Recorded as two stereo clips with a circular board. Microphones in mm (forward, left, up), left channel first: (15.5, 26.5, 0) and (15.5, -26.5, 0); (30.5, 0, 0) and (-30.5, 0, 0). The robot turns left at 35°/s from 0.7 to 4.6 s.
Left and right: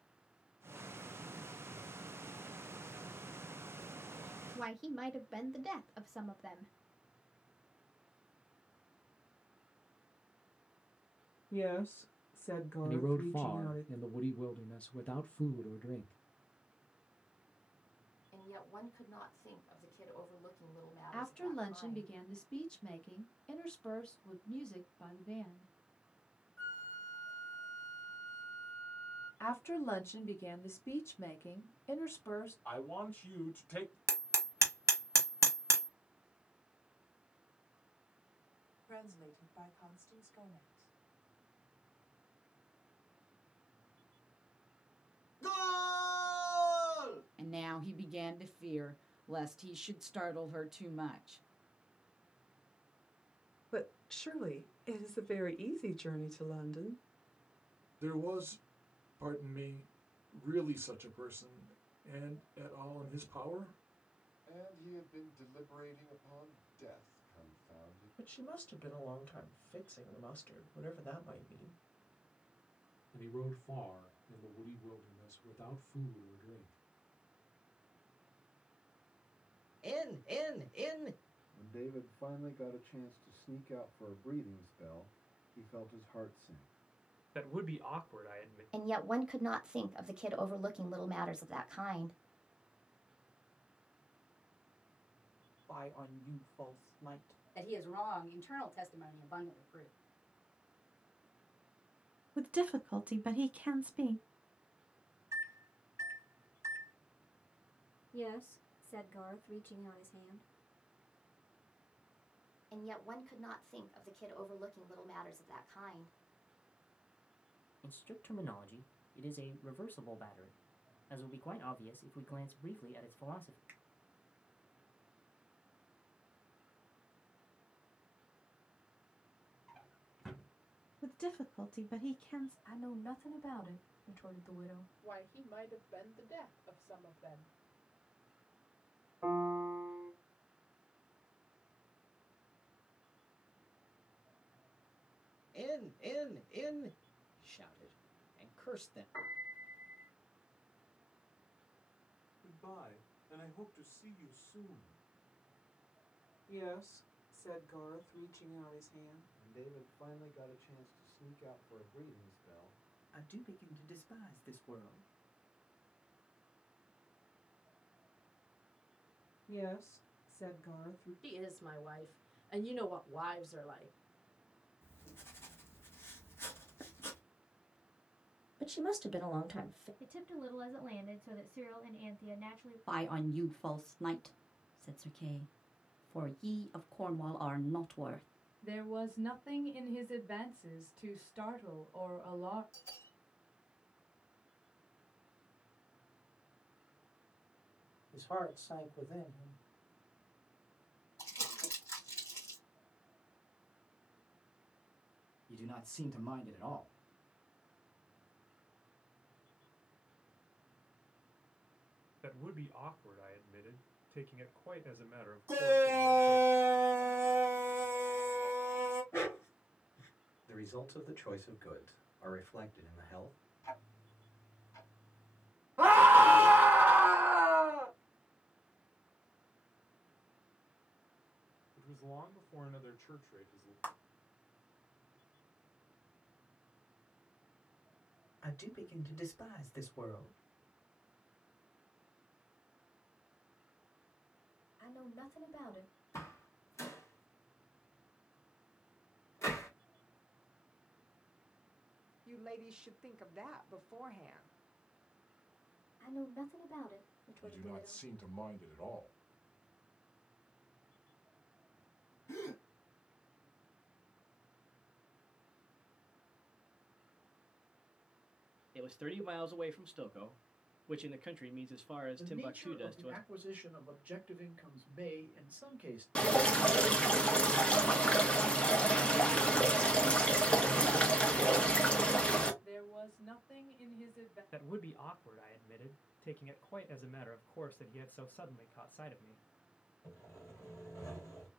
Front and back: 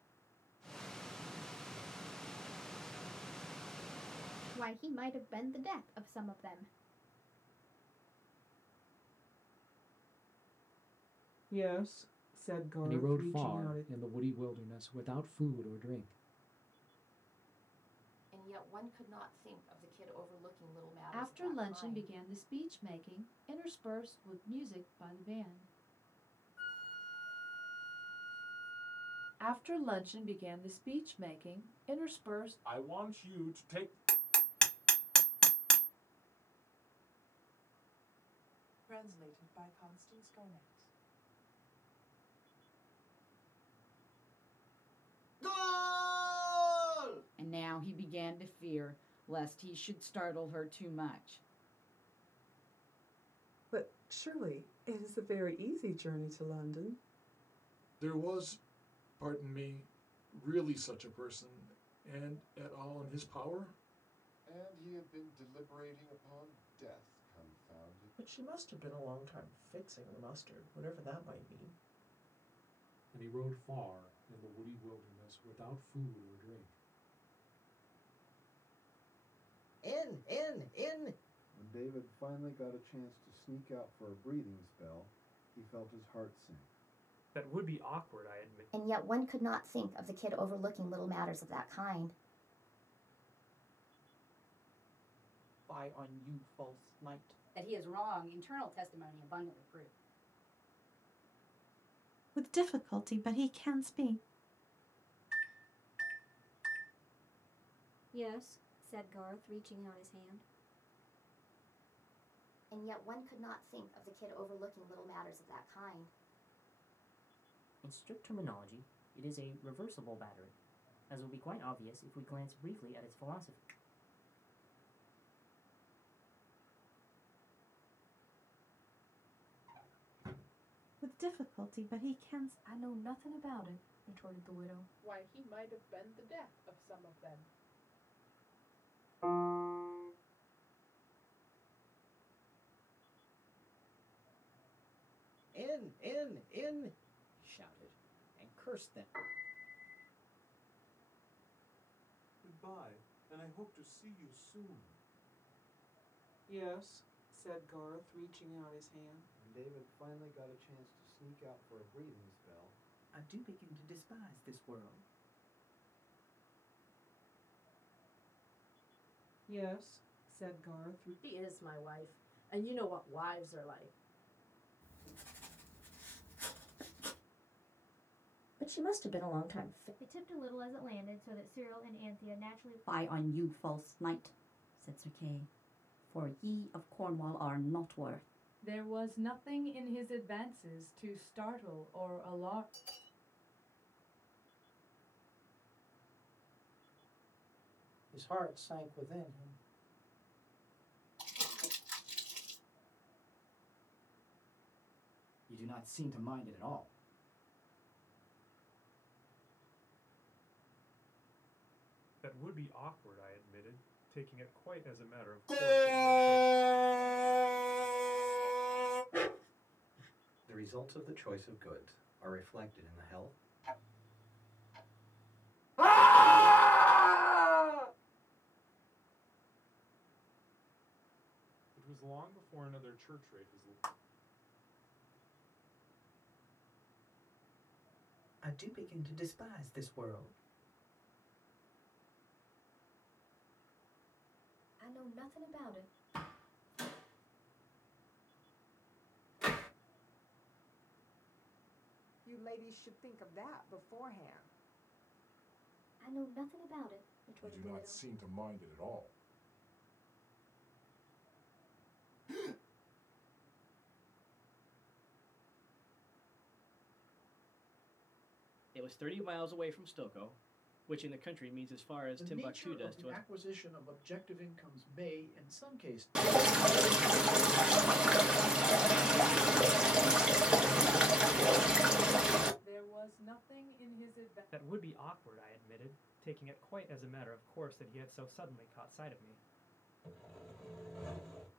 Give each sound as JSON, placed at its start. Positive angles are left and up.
{"t": 4.5, "sound": "a woman speaking", "azimuth_deg": -170, "distance_m": 0.5}
{"t": 11.5, "sound": "a woman speaking", "azimuth_deg": 65, "distance_m": 0.6}
{"t": 12.8, "sound": "a man speaking", "azimuth_deg": 120, "distance_m": 0.5}
{"t": 18.3, "sound": "a woman speaking", "azimuth_deg": 105, "distance_m": 1.8}
{"t": 21.1, "sound": "a woman speaking", "azimuth_deg": 135, "distance_m": 0.8}
{"t": 26.6, "sound": "a flute", "azimuth_deg": 80, "distance_m": 2.5}
{"t": 29.4, "sound": "a woman speaking", "azimuth_deg": 120, "distance_m": 0.9}
{"t": 32.6, "sound": "a man speaking", "azimuth_deg": 135, "distance_m": 1.8}
{"t": 34.1, "sound": "hammering", "azimuth_deg": -80, "distance_m": 0.9}
{"t": 38.9, "sound": "a woman speaking", "azimuth_deg": 115, "distance_m": 2.5}
{"t": 45.4, "sound": "a shout", "azimuth_deg": 70, "distance_m": 1.8}
{"t": 47.4, "sound": "a woman speaking", "azimuth_deg": -25, "distance_m": 0.6}
{"t": 53.7, "sound": "a woman speaking", "azimuth_deg": 170, "distance_m": 0.7}
{"t": 58.0, "sound": "a man speaking", "azimuth_deg": -90, "distance_m": 0.8}
{"t": 64.5, "sound": "a man speaking", "azimuth_deg": 100, "distance_m": 2.5}
{"t": 68.2, "sound": "a woman speaking", "azimuth_deg": 145, "distance_m": 1.3}
{"t": 73.1, "sound": "a man speaking", "azimuth_deg": 110, "distance_m": 1.8}
{"t": 79.8, "sound": "a man speaking", "azimuth_deg": -10, "distance_m": 0.9}
{"t": 81.5, "sound": "a man speaking", "azimuth_deg": 35, "distance_m": 1.1}
{"t": 87.3, "sound": "a man speaking", "azimuth_deg": -160, "distance_m": 0.7}
{"t": 88.7, "sound": "a woman speaking", "azimuth_deg": -160, "distance_m": 0.8}
{"t": 95.7, "sound": "a woman speaking", "azimuth_deg": 105, "distance_m": 1.6}
{"t": 97.5, "sound": "a woman speaking", "azimuth_deg": 125, "distance_m": 1.5}
{"t": 102.4, "sound": "a woman speaking", "azimuth_deg": -110, "distance_m": 0.6}
{"t": 105.3, "sound": "a microwave", "azimuth_deg": -105, "distance_m": 1.0}
{"t": 108.1, "sound": "a woman speaking", "azimuth_deg": 100, "distance_m": 1.1}
{"t": 112.7, "sound": "a woman speaking", "azimuth_deg": 10, "distance_m": 1.3}
{"t": 117.8, "sound": "a man speaking", "azimuth_deg": 40, "distance_m": 0.8}
{"t": 123.7, "sound": "a finger snap", "azimuth_deg": -50, "distance_m": 0.9}
{"t": 129.7, "sound": "a drawer", "azimuth_deg": 180, "distance_m": 0.8}
{"t": 131.0, "sound": "a woman speaking", "azimuth_deg": 155, "distance_m": 0.5}
{"t": 132.7, "sound": "a woman speaking", "azimuth_deg": 125, "distance_m": 2.5}
{"t": 135.0, "sound": "a woman speaking", "azimuth_deg": 110, "distance_m": 1.8}
{"t": 139.2, "sound": "a piano", "azimuth_deg": -100, "distance_m": 1.3}
{"t": 145.5, "sound": "a man speaking", "azimuth_deg": 165, "distance_m": 1.1}
{"t": 149.1, "sound": "a piano", "azimuth_deg": 95, "distance_m": 2.0}
{"t": 152.4, "sound": "a man speaking", "azimuth_deg": 60, "distance_m": 1.6}
{"t": 156.5, "sound": "a woman speaking", "azimuth_deg": 85, "distance_m": 2.0}
{"t": 159.3, "sound": "a man speaking", "azimuth_deg": 110, "distance_m": 1.9}
{"t": 163.1, "sound": "a man speaking", "azimuth_deg": 130, "distance_m": 1.2}
{"t": 169.5, "sound": "a woman speaking", "azimuth_deg": 75, "distance_m": 0.9}
{"t": 171.2, "sound": "a woman speaking", "azimuth_deg": 0, "distance_m": 1.1}
{"t": 174.8, "sound": "writing", "azimuth_deg": 55, "distance_m": 1.1}
{"t": 178.6, "sound": "a woman speaking", "azimuth_deg": -10, "distance_m": 1.1}
{"t": 180.0, "sound": "a woman speaking", "azimuth_deg": -35, "distance_m": 1.3}
{"t": 182.9, "sound": "a woman speaking", "azimuth_deg": 15, "distance_m": 0.8}
{"t": 188.6, "sound": "a woman speaking", "azimuth_deg": -140, "distance_m": 1.0}
{"t": 192.7, "sound": "a bell", "azimuth_deg": 115, "distance_m": 1.7}
{"t": 198.1, "sound": "a man speaking", "azimuth_deg": 100, "distance_m": 2.0}
{"t": 201.2, "sound": "crumpling", "azimuth_deg": 105, "distance_m": 2.0}
{"t": 205.5, "sound": "a man speaking", "azimuth_deg": 25, "distance_m": 1.1}
{"t": 212.2, "sound": "a man speaking", "azimuth_deg": -45, "distance_m": 0.8}
{"t": 215.5, "sound": "a shout", "azimuth_deg": -80, "distance_m": 1.0}
{"t": 219.1, "sound": "a dog barking", "azimuth_deg": 60, "distance_m": 1.5}
{"t": 220.5, "sound": "a man speaking", "azimuth_deg": 125, "distance_m": 1.8}
{"t": 223.6, "sound": "ticking", "azimuth_deg": 85, "distance_m": 2.5}
{"t": 225.8, "sound": "a scream", "azimuth_deg": -55, "distance_m": 0.8}
{"t": 231.8, "sound": "a man speaking", "azimuth_deg": 110, "distance_m": 1.9}
{"t": 233.8, "sound": "a clap", "azimuth_deg": 35, "distance_m": 1.3}
{"t": 238.4, "sound": "a man speaking", "azimuth_deg": 85, "distance_m": 2.5}
{"t": 244.8, "sound": "a woman speaking", "azimuth_deg": 90, "distance_m": 2.5}
{"t": 246.1, "sound": "a door slam", "azimuth_deg": 80, "distance_m": 1.5}
{"t": 252.3, "sound": "a woman speaking", "azimuth_deg": -15, "distance_m": 0.7}
{"t": 256.0, "sound": "a woman speaking", "azimuth_deg": 115, "distance_m": 1.7}
{"t": 257.4, "sound": "a man speaking", "azimuth_deg": 150, "distance_m": 1.0}
{"t": 262.3, "sound": "a gasp", "azimuth_deg": 85, "distance_m": 1.4}
{"t": 268.8, "sound": "a man speaking", "azimuth_deg": -125, "distance_m": 0.5}
{"t": 272.2, "sound": "a man speaking", "azimuth_deg": -115, "distance_m": 1.2}
{"t": 276.1, "sound": "dripping", "azimuth_deg": 125, "distance_m": 0.7}
{"t": 282.6, "sound": "a woman speaking", "azimuth_deg": 15, "distance_m": 1.6}
{"t": 284.5, "sound": "a man speaking", "azimuth_deg": 55, "distance_m": 0.6}
{"t": 290.0, "sound": "sawing", "azimuth_deg": 90, "distance_m": 2.5}